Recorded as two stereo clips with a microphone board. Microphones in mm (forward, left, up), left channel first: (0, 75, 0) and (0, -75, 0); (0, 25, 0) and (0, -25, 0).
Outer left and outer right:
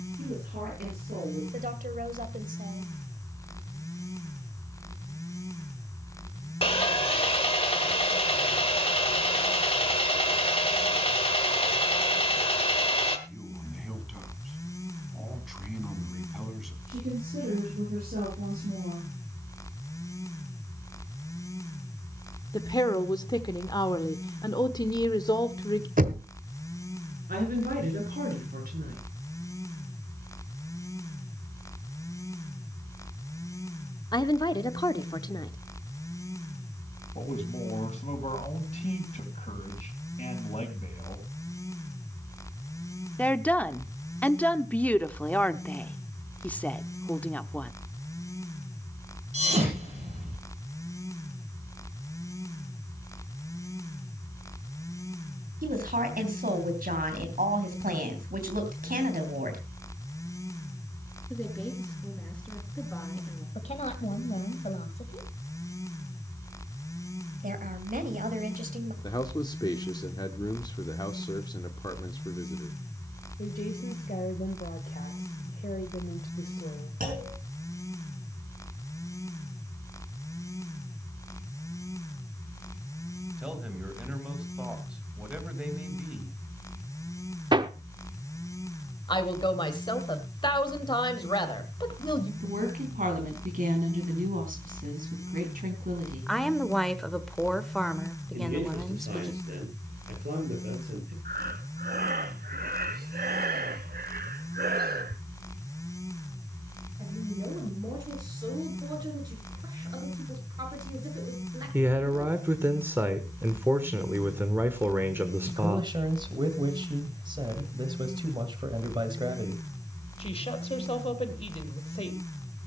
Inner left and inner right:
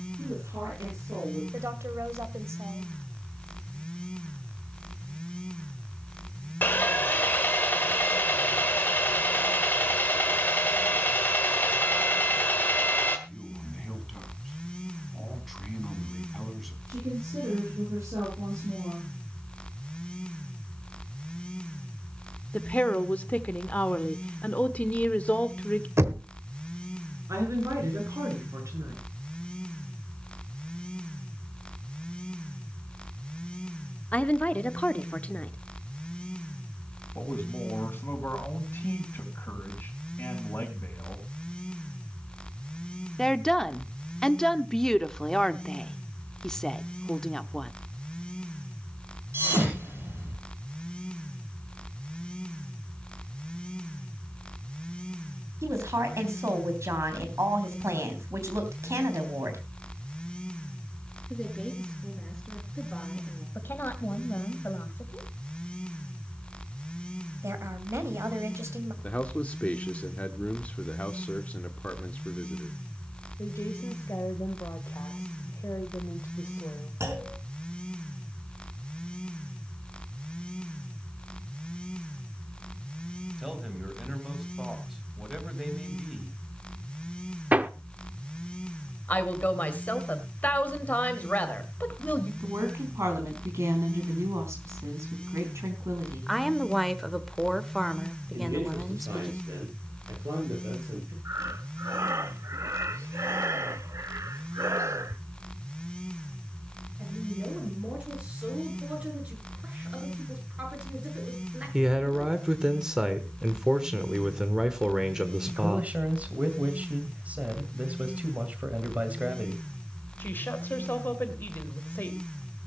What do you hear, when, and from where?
0.2 s a woman speaking: 80° right, 8 m
1.5 s a woman speaking: 65° right (ahead or behind), 2.5 m
6.6 s sawing: 35° left (ahead or behind), 1.7 m
13.3 s a man speaking: centre (ahead or behind), 4 m
16.9 s a woman speaking: 85° right, 9.5 m
22.5 s a woman speaking: 25° left (ahead or behind), 1.1 m
26.0 s knocking: 65° right (ahead or behind), 1.2 m
27.3 s a woman speaking: 75° right (ahead or behind), 7 m
34.1 s a woman speaking: 25° left (ahead or behind), 0.9 m
37.1 s a man speaking: 40° left (ahead or behind), 3 m
43.2 s a woman speaking: 10° left (ahead or behind), 0.7 m
49.3 s a thud: 50° right (ahead or behind), 6.5 m
55.6 s a woman speaking: 70° right (ahead or behind), 3.5 m
61.3 s a woman speaking: 10° left (ahead or behind), 5.5 m
63.5 s a woman speaking: 45° left (ahead or behind), 3 m
67.4 s a woman speaking: 65° right (ahead or behind), 2.5 m
69.0 s a man speaking: 25° left (ahead or behind), 1.0 m
73.4 s a woman speaking: 65° left (ahead or behind), 1.7 m
77.0 s a clunk: 65° right (ahead or behind), 4.5 m
83.4 s a man speaking: 10° right (ahead or behind), 3 m
87.5 s hammering: 30° right (ahead or behind), 0.9 m
89.1 s a woman speaking: 30° left (ahead or behind), 2.5 m
92.4 s a woman speaking: 65° right (ahead or behind), 4 m
96.3 s a woman speaking: 5° left (ahead or behind), 1.2 m
98.3 s a man speaking: 85° right, 8.5 m
101.2 s breathing: 85° right, 0.7 m
107.0 s a woman speaking: 30° right (ahead or behind), 7 m
111.7 s a man speaking: 15° right (ahead or behind), 1.3 m
115.5 s a man speaking: 30° right (ahead or behind), 2 m
120.2 s a woman speaking: 40° left (ahead or behind), 2.5 m